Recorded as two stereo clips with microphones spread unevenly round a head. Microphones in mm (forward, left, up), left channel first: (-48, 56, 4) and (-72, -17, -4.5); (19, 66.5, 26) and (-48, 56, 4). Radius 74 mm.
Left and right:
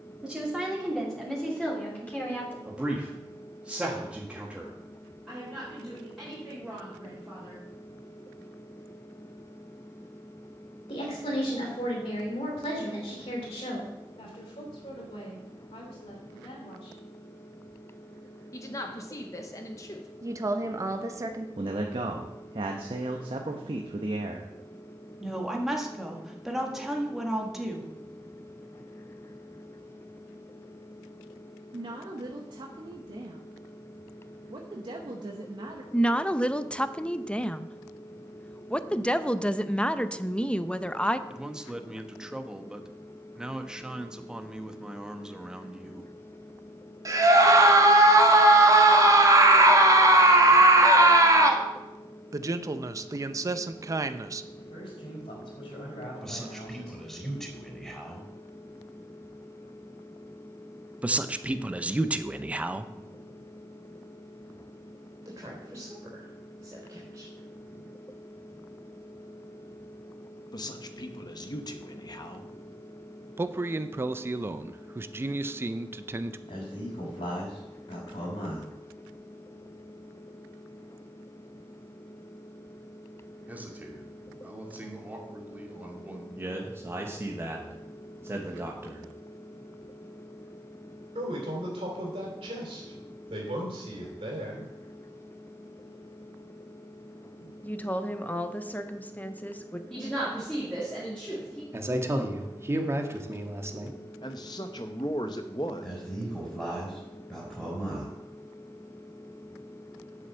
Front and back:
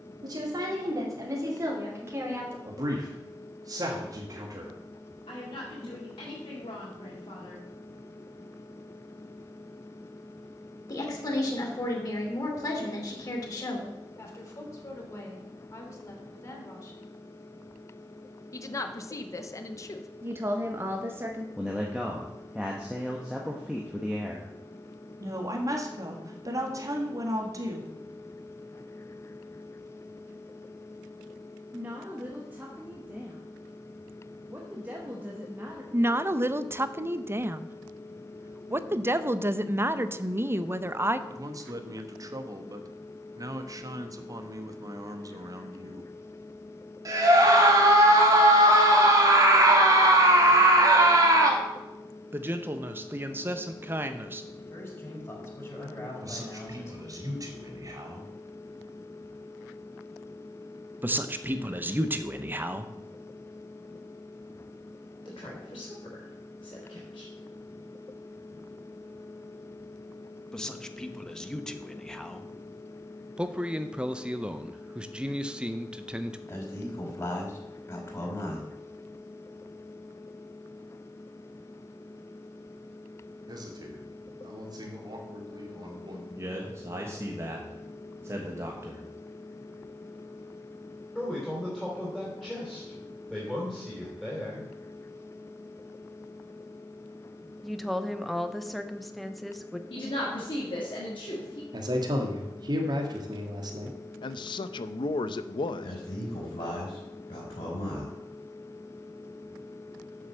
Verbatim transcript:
When she was finally convinced that Missy Sylvia could carry out the... A brief, savage encounter. I have not been doing anything wrong, Grandfather. The explanation afforded Mary more pleasure than she cared to show. After folks rode away, I was left with Ned watching. He did not perceive this, and in truth... You told him all the circum... When they let go, Tad sailed several feet through the air. No, I must go, but I'll tell you what I'll do. Not a little tuppenny damn. What the devil does it matter? Not a little tuppenny damn. What the devil does it matter to me whether I... It once led me into trouble, but now it shines upon me with my arms around you. The gentleness, the incessant kindness. Very strange thoughts which are unraveled. For such people as you two, anyhow. For such people as you two, anyhow. The trap for supper, said Ketch. For such people as you two, anyhow. Popery and prelacy alone, whose genius seemed to tend to... As the eagle flies, about twelve nine. Hesitated, balancing awkwardly on one. Yes, I see that, said the doctor. Throw it on the top of that chest. They won't see it there. You told him all the circumstances would... He did not perceive this, and in truth he... As I tell you, he arrived with me last night. And such a roar as it was. As the eagle flies, about twelve miles.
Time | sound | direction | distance
0.2 | a woman speaking | 175° left | 2.5 m
2.7 | a man speaking | straight behind | 1.7 m
5.3 | a woman speaking | 20° right | 3.5 m
10.9 | a woman speaking | 40° left | 2.5 m
14.2 | a woman speaking | 50° left | 3 m
18.5 | a woman speaking | 45° left | 0.9 m
20.2 | a woman speaking | 140° right | 0.9 m
21.6 | a man speaking | 90° right | 0.8 m
25.2 | a woman speaking | 170° left | 1.7 m
31.7 | a woman speaking | 110° right | 0.9 m
35.9 | a woman speaking | 150° left | 0.7 m
41.3 | a man speaking | 175° left | 1.2 m
47.0 | a scream | 145° right | 2 m
52.3 | a man speaking | 135° right | 0.7 m
54.6 | a man speaking | 60° left | 5 m
56.2 | a man speaking | 155° left | 4.5 m
61.0 | a man speaking | 170° right | 0.7 m
65.2 | a woman speaking | 40° right | 3 m
70.5 | a man speaking | 100° left | 1.2 m
73.4 | a man speaking | 135° right | 0.5 m
76.5 | a man speaking | 55° left | 4.5 m
83.5 | a man speaking | 175° right | 2.5 m
86.4 | a man speaking | 155° right | 1.2 m
91.2 | a man speaking | 80° right | 3 m
97.6 | a woman speaking | 130° left | 0.9 m
99.9 | a woman speaking | 10° right | 2 m
101.7 | a man speaking | 165° right | 1.5 m
104.2 | a man speaking | 15° left | 0.6 m
105.8 | a man speaking | 15° right | 5 m